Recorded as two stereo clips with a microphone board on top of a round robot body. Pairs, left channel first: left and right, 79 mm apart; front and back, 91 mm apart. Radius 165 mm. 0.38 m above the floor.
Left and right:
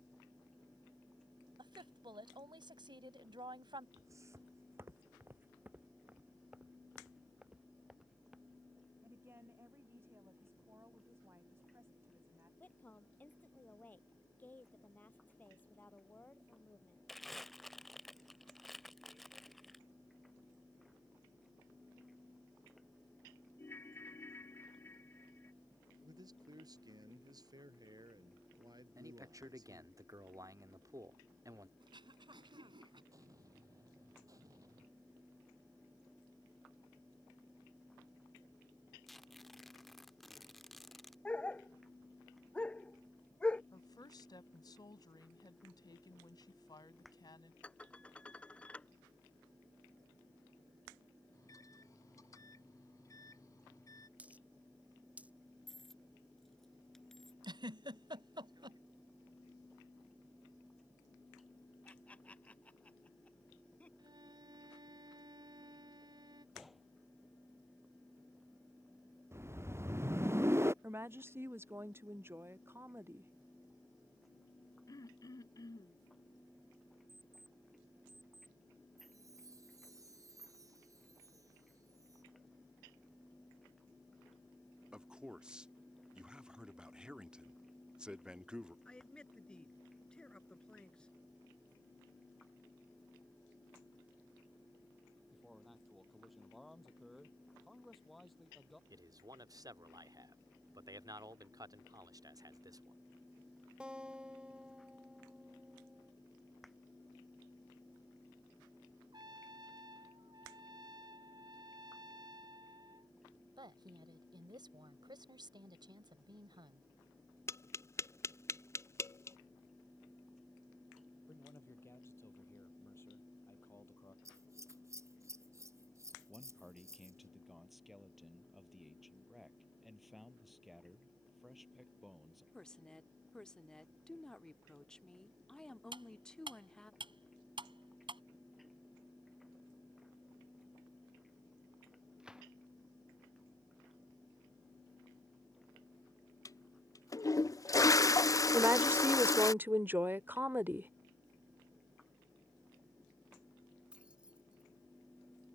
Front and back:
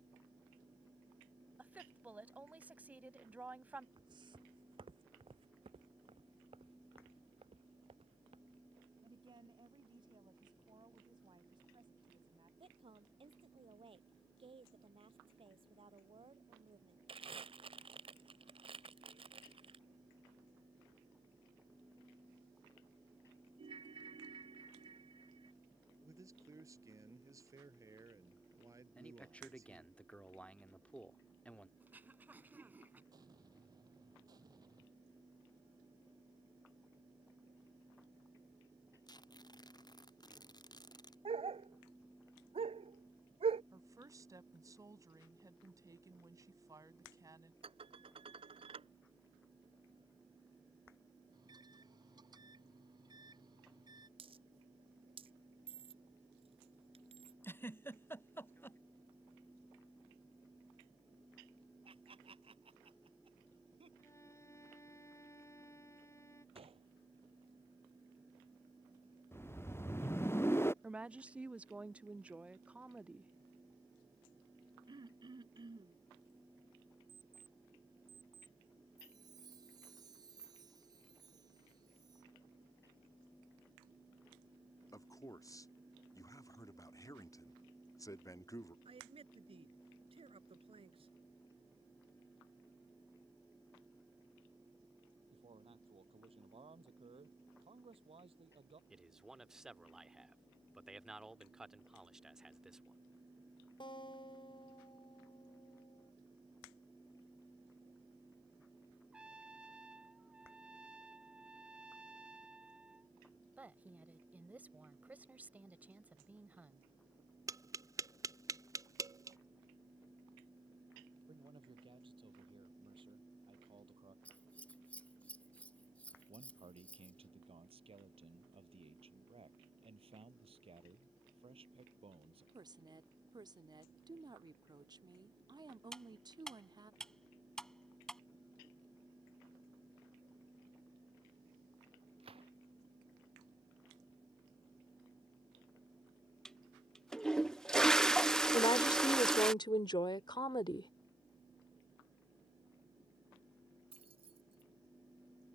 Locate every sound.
1.6 s a woman speaking: 110° right
4.0 s footsteps: 140° right; by 8.6 s 175° right
9.0 s a woman speaking: 150° right
12.6 s a woman speaking: 160° left
17.1 s crumpling: straight behind
23.6 s a ringtone: 155° left
26.0 s a man speaking: 125° right
28.9 s a man speaking: 75° right
31.8 s throat clearing: 110° right
33.1 s an explosion: 135° right
39.1 s tearing paper: 5° left
41.2 s a dog barking: 170° left
43.7 s a woman speaking: 125° left
47.6 s dishes clattering: 165° left
51.3 s a microwave: 140° left
54.2 s a dropped coin: 165° right
55.7 s a dropped coin: 175° left
57.4 s a giggle: 65° right
61.9 s laughter: 165° left
64.0 s a violin: 60° right
66.5 s a gunshot: 175° right
69.3 s a whoosh: 50° right
70.8 s a woman speaking: 115° right
74.9 s throat clearing: 135° left
77.1 s an alarm clock: 155° right
79.0 s a chime: 135° right
84.9 s a man speaking: 15° right
88.8 s a man speaking: 170° left
95.3 s a man speaking: straight behind
98.9 s a man speaking: 100° right
103.8 s a guitar: 15° right
109.1 s a trumpet: 105° right
113.6 s a woman speaking: 110° right
117.5 s tapping: 135° left
121.3 s a man speaking: 150° left
124.2 s scissors: 70° right
126.3 s a man speaking: straight behind
132.5 s a woman speaking: 170° left
135.9 s cutlery clinking: 85° right
142.2 s a gunshot: 170° right
146.4 s a toilet flushing: 80° left
148.5 s a woman speaking: 25° right
153.9 s keys jangling: 170° right